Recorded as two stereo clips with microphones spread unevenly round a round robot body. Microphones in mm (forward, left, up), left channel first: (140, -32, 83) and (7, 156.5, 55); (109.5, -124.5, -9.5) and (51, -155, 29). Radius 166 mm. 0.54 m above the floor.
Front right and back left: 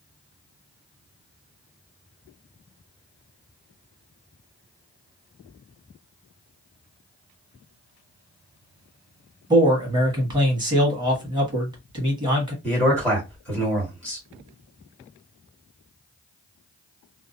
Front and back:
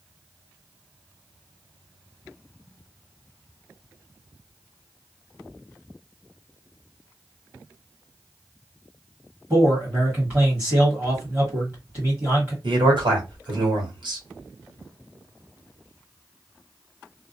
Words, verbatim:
Four American planes sailed off and upward to meet the oncoming Theodore Clapp of New Orleans.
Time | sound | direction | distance
9.5 | a man speaking | 100° left | 1.2 m
12.6 | a man speaking | 145° right | 1.5 m